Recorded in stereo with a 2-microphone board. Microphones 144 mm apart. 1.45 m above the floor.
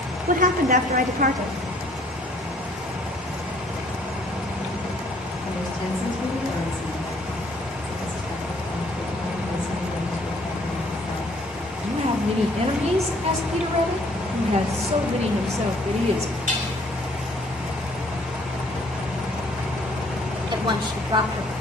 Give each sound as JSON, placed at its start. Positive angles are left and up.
{"t": 0.3, "sound": "a woman speaking", "side_deg": -75, "distance_m": 1.1}
{"t": 5.4, "sound": "a woman speaking", "side_deg": 35, "distance_m": 3.5}
{"t": 11.8, "sound": "a woman speaking", "side_deg": -50, "distance_m": 1.8}
{"t": 16.5, "sound": "dishes clattering", "side_deg": -60, "distance_m": 2.5}
{"t": 20.5, "sound": "a woman speaking", "side_deg": -30, "distance_m": 1.5}